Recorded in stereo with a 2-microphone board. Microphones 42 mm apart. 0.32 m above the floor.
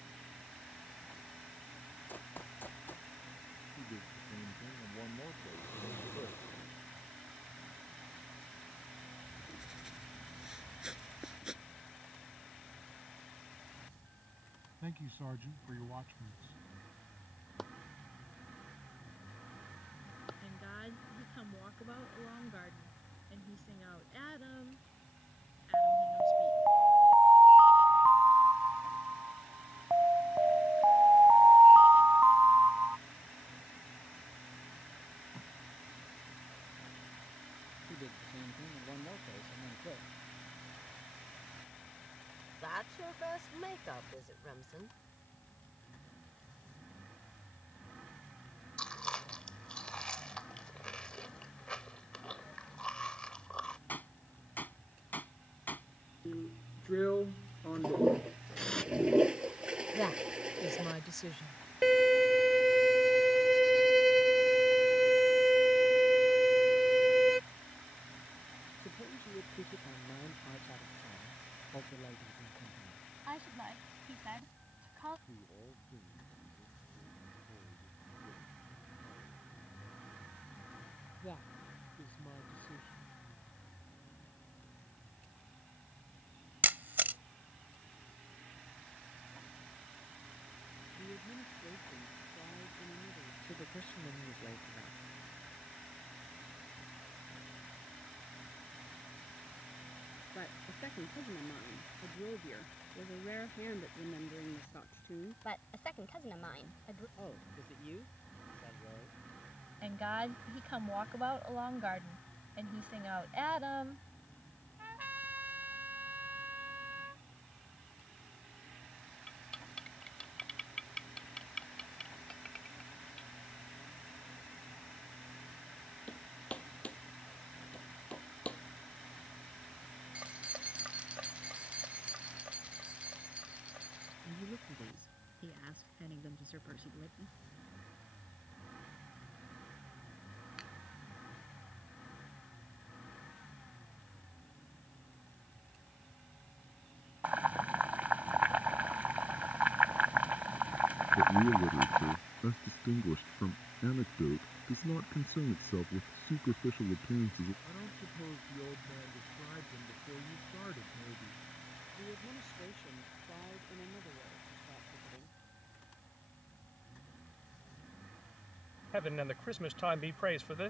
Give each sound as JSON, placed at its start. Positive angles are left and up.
{"t": 2.1, "sound": "running footsteps", "side_deg": 55}
{"t": 3.8, "sound": "a man speaking", "side_deg": 70}
{"t": 5.4, "sound": "snoring", "side_deg": 75}
{"t": 9.2, "sound": "writing", "side_deg": -20}
{"t": 14.8, "sound": "a man speaking", "side_deg": -55}
{"t": 17.6, "sound": "chopping", "side_deg": 10}
{"t": 20.4, "sound": "a woman speaking", "side_deg": 5}
{"t": 25.7, "sound": "an alarm", "side_deg": -60}
{"t": 35.3, "sound": "tape being pulled", "side_deg": 5}
{"t": 37.9, "sound": "a man speaking", "side_deg": 10}
{"t": 42.6, "sound": "a woman speaking", "side_deg": 0}
{"t": 48.8, "sound": "chewing", "side_deg": 25}
{"t": 53.9, "sound": "a gunshot", "side_deg": 50}
{"t": 56.2, "sound": "a drill", "side_deg": 20}
{"t": 57.8, "sound": "a toilet flushing", "side_deg": -25}
{"t": 59.9, "sound": "a woman speaking", "side_deg": 5}
{"t": 61.8, "sound": "a violin", "side_deg": -5}
{"t": 68.8, "sound": "a man speaking", "side_deg": 55}
{"t": 73.3, "sound": "a woman speaking", "side_deg": -35}
{"t": 75.3, "sound": "a man speaking", "side_deg": 20}
{"t": 81.2, "sound": "a woman speaking", "side_deg": 40}
{"t": 86.6, "sound": "a camera shutter", "side_deg": -55}
{"t": 91.0, "sound": "a woman speaking", "side_deg": 80}
{"t": 93.4, "sound": "a man speaking", "side_deg": 35}
{"t": 100.3, "sound": "a woman speaking", "side_deg": 80}
{"t": 105.4, "sound": "a woman speaking", "side_deg": 35}
{"t": 107.2, "sound": "a man speaking", "side_deg": 30}
{"t": 109.8, "sound": "a woman speaking", "side_deg": -40}
{"t": 114.8, "sound": "a trumpet", "side_deg": -55}
{"t": 119.3, "sound": "cutlery clinking", "side_deg": 20}
{"t": 126.1, "sound": "hammering", "side_deg": 35}
{"t": 130.2, "sound": "keys jangling", "side_deg": -35}
{"t": 134.2, "sound": "a woman speaking", "side_deg": -35}
{"t": 140.6, "sound": "a finger snap", "side_deg": -15}
{"t": 147.2, "sound": "boiling", "side_deg": -45}
{"t": 151.2, "sound": "a man speaking", "side_deg": 65}
{"t": 157.6, "sound": "a man speaking", "side_deg": 55}
{"t": 161.9, "sound": "a woman speaking", "side_deg": 5}
{"t": 168.9, "sound": "a man speaking", "side_deg": -15}